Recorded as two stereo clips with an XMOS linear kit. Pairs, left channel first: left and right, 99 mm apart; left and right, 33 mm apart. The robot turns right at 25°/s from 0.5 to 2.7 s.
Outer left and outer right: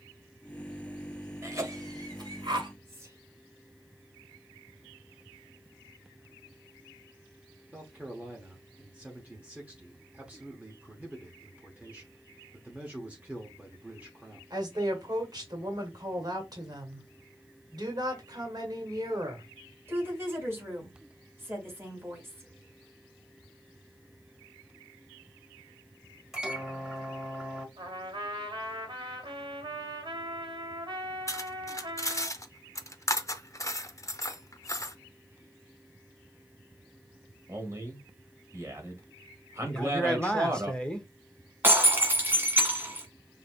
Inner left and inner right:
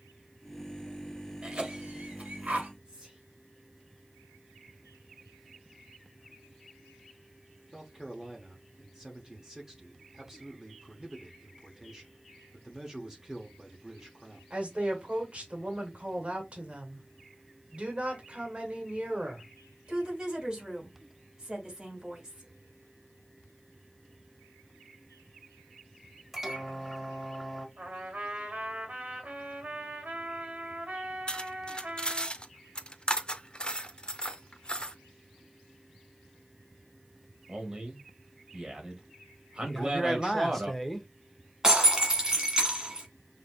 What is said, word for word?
South Carolina in seventeen sixty absolutely prohibited importation, but the measure was killed by the British Crown. As they approached, the woman called out to them, "Do not come any nearer." "To the visitors' room," said the same voice. Only, he added, I'm glad I trod up. Eh?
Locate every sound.
1.4 s a cough: 30° right (ahead or behind), 2.0 m; by 2.7 s 50° right (ahead or behind), 2.0 m
2.9 s whispering: 30° right (ahead or behind), 1.9 m
7.7 s a man speaking: 15° right (ahead or behind), 1.1 m
14.5 s a woman speaking: 45° right (ahead or behind), 1.8 m
19.9 s a woman speaking: 25° right (ahead or behind), 3 m
26.3 s a microwave: 5° right (ahead or behind), 1.3 m
27.8 s a trumpet: 55° right (ahead or behind), 1.8 m
31.3 s cutlery clinking: 30° left (ahead or behind), 0.5 m
37.5 s a man speaking: 30° right (ahead or behind), 1.7 m
39.7 s a man speaking: 10° left (ahead or behind), 0.8 m
41.6 s breaking glass: 20° right (ahead or behind), 1.7 m